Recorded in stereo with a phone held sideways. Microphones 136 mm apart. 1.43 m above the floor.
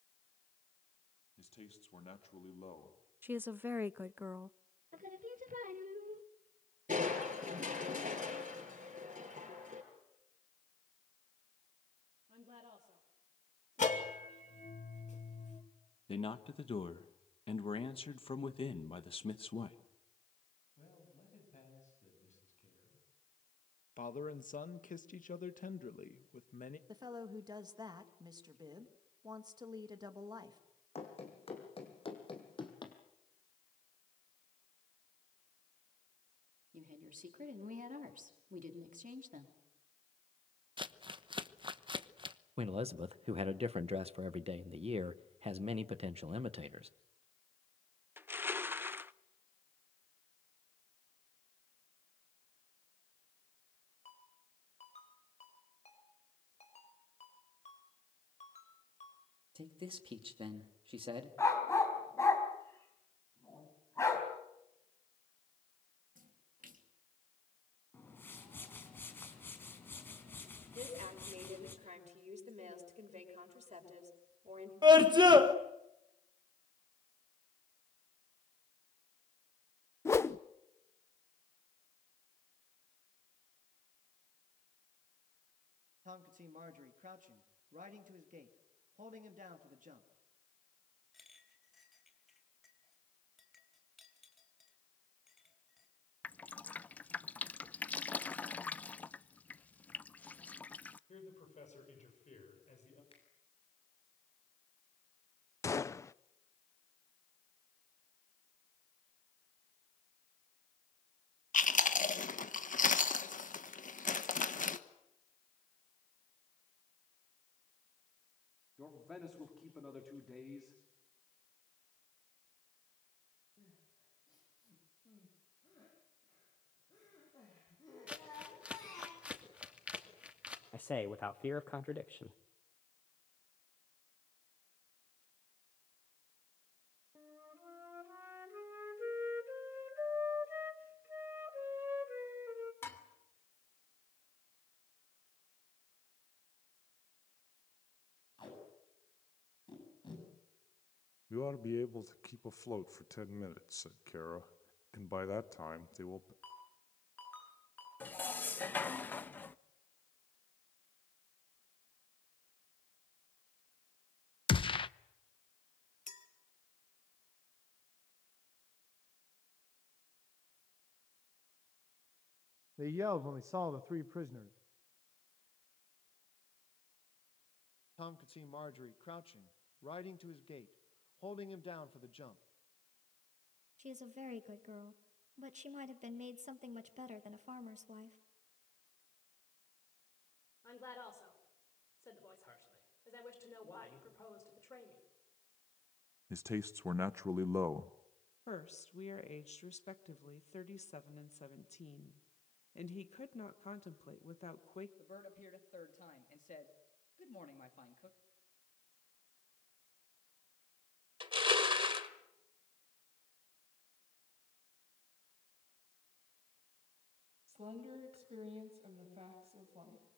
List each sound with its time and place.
1.4 s a man speaking: 50° left (ahead or behind), 2.5 m
3.2 s a woman speaking: 15° right (ahead or behind), 0.5 m
4.9 s singing: 75° right (ahead or behind), 1.0 m
6.9 s crushing: 70° right (ahead or behind), 6 m
12.3 s a woman speaking: 65° right (ahead or behind), 3 m
13.8 s a bell: 60° left (ahead or behind), 2.5 m
16.1 s a man speaking: 45° left (ahead or behind), 1.5 m
20.8 s a man speaking: 65° left (ahead or behind), 9 m
24.0 s a man speaking: 75° left (ahead or behind), 1.3 m
26.9 s a woman speaking: 30° right (ahead or behind), 2 m
30.9 s running footsteps: 50° left (ahead or behind), 5 m; by 33.0 s 35° left (ahead or behind), 3 m
36.7 s a woman speaking: 80° right, 3 m
40.8 s crumpling: 40° right (ahead or behind), 0.9 m
42.6 s a man speaking: 50° right (ahead or behind), 1.1 m
48.2 s crushing: 15° right (ahead or behind), 0.6 m
54.0 s a ringtone: 55° left (ahead or behind), 5.5 m
59.5 s a man speaking: 40° right (ahead or behind), 2.5 m
61.4 s a dog barking: 20° left (ahead or behind), 4.5 m
66.2 s a splash: 80° right, 2.5 m
67.9 s a whoosh: 15° left (ahead or behind), 4 m
70.8 s a woman speaking: 60° right (ahead or behind), 5.5 m
74.8 s a scream: 35° right (ahead or behind), 1.4 m
80.0 s a whoosh: 20° left (ahead or behind), 0.8 m
86.0 s a man speaking: 75° right (ahead or behind), 2 m
91.1 s a clink: centre (ahead or behind), 4 m
96.2 s dripping: 10° left (ahead or behind), 0.5 m
101.1 s a man speaking: 60° left (ahead or behind), 7 m
103.1 s a finger snap: 45° left (ahead or behind), 7.5 m
105.6 s a gunshot: 20° left (ahead or behind), 0.5 m
111.5 s chewing: 75° left (ahead or behind), 1.3 m
118.8 s a man speaking: centre (ahead or behind), 4 m
123.6 s crying: 30° left (ahead or behind), 9.5 m
128.1 s crumpling: 10° right (ahead or behind), 2.5 m
130.7 s a man speaking: 10° left (ahead or behind), 0.7 m
137.2 s a flute: 20° right (ahead or behind), 1.8 m
142.8 s dishes clattering: 15° left (ahead or behind), 2.5 m
148.4 s tape being pulled: 35° left (ahead or behind), 8.5 m
151.3 s a man speaking: 25° left (ahead or behind), 1.0 m
156.4 s a ringtone: 15° left (ahead or behind), 9 m
158.0 s dishes clattering: 15° left (ahead or behind), 0.7 m
164.5 s a gunshot: 40° left (ahead or behind), 0.6 m
166.1 s a clink: 70° left (ahead or behind), 2.5 m
172.8 s a man speaking: 20° right (ahead or behind), 0.7 m
178.0 s a man speaking: 45° left (ahead or behind), 1.0 m
183.8 s a woman speaking: 60° right (ahead or behind), 1.8 m
190.6 s a woman speaking: 20° left (ahead or behind), 6.5 m
196.3 s a man speaking: 20° right (ahead or behind), 0.6 m
198.5 s a woman speaking: 55° left (ahead or behind), 1.5 m
205.0 s a man speaking: 65° left (ahead or behind), 2.5 m
211.2 s crushing: 40° right (ahead or behind), 1.6 m
217.5 s a woman speaking: 50° right (ahead or behind), 7 m